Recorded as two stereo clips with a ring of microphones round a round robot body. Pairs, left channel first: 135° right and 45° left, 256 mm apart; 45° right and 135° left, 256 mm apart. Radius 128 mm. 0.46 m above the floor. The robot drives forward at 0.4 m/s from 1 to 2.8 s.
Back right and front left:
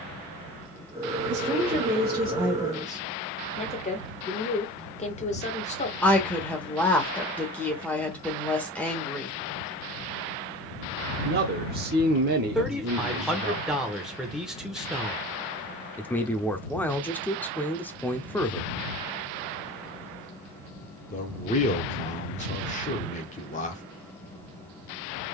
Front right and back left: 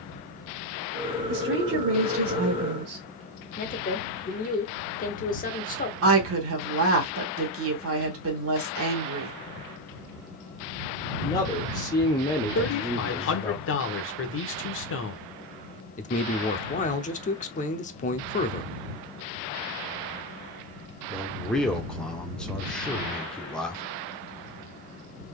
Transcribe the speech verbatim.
The stranger raised his eyebrows. "Netica, even you, came to a sudden stop." I could have laughed at Dickie if I had been less angry. Another, seeing many of the Thirty-five hundred dollars for these two stones. It may be worthwhile just to explain this point further. The real clowns are sure to make you laugh.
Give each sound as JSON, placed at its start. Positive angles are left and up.
{"t": 1.3, "sound": "a woman speaking", "azimuth_deg": 100, "distance_m": 1.2}
{"t": 3.6, "sound": "a woman speaking", "azimuth_deg": -85, "distance_m": 1.3}
{"t": 6.0, "sound": "a woman speaking", "azimuth_deg": 140, "distance_m": 1.5}
{"t": 11.2, "sound": "a man speaking", "azimuth_deg": 20, "distance_m": 0.9}
{"t": 12.6, "sound": "a man speaking", "azimuth_deg": -40, "distance_m": 1.2}
{"t": 16.0, "sound": "a man speaking", "azimuth_deg": -60, "distance_m": 0.8}
{"t": 21.1, "sound": "a man speaking", "azimuth_deg": -130, "distance_m": 1.1}